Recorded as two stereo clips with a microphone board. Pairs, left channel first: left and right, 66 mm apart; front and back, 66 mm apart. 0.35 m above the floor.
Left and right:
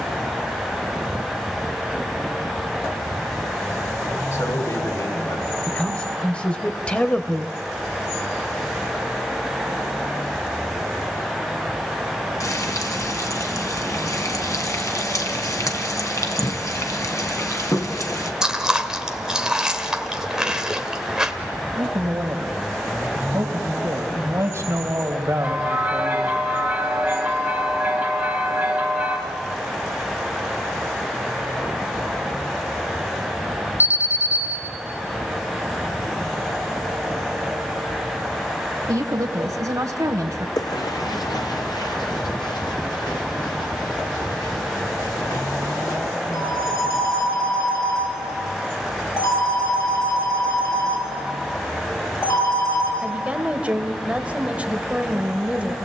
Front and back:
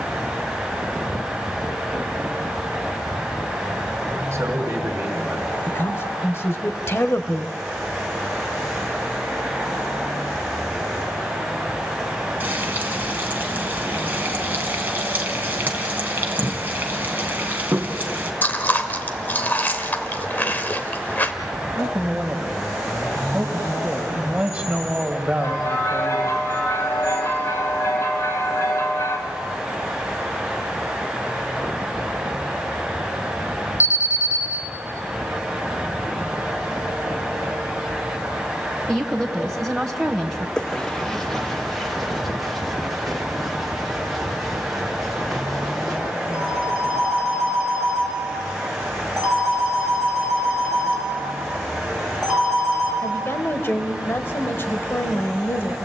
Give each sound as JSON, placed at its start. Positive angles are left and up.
{"t": 4.3, "sound": "a man speaking", "azimuth_deg": 130, "distance_m": 4.0}
{"t": 5.7, "sound": "a man speaking", "azimuth_deg": 25, "distance_m": 1.1}
{"t": 12.4, "sound": "frying", "azimuth_deg": 120, "distance_m": 2.0}
{"t": 18.4, "sound": "chewing", "azimuth_deg": -20, "distance_m": 1.3}
{"t": 21.8, "sound": "a man speaking", "azimuth_deg": -115, "distance_m": 2.0}
{"t": 25.4, "sound": "a bell", "azimuth_deg": -25, "distance_m": 2.5}
{"t": 33.8, "sound": "an alarm", "azimuth_deg": -35, "distance_m": 2.5}
{"t": 38.9, "sound": "a woman speaking", "azimuth_deg": -100, "distance_m": 1.9}
{"t": 40.6, "sound": "footsteps", "azimuth_deg": 75, "distance_m": 1.0}
{"t": 46.3, "sound": "a phone ringing", "azimuth_deg": 105, "distance_m": 5.5}
{"t": 53.0, "sound": "a woman speaking", "azimuth_deg": -30, "distance_m": 1.5}